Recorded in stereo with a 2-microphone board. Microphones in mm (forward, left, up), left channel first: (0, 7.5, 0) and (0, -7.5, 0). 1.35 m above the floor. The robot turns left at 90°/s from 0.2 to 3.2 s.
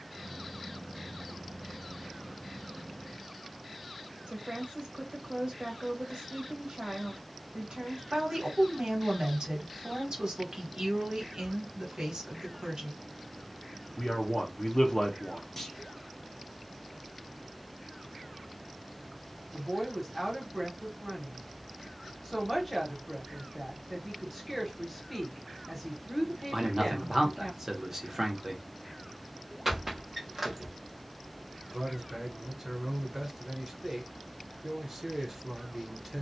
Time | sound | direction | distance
4.3 | a woman speaking | 75° right (ahead or behind) | 1.1 m
8.1 | a woman speaking | 60° right (ahead or behind) | 1.1 m
14.0 | a man speaking | 40° left (ahead or behind) | 0.6 m
15.6 | a clunk | 10° left (ahead or behind) | 0.6 m
19.5 | a woman speaking | 10° right (ahead or behind) | 1.0 m
26.5 | a man speaking | 25° right (ahead or behind) | 0.7 m
29.6 | a squeak | 20° right (ahead or behind) | 0.7 m
31.7 | a man speaking | 20° right (ahead or behind) | 0.9 m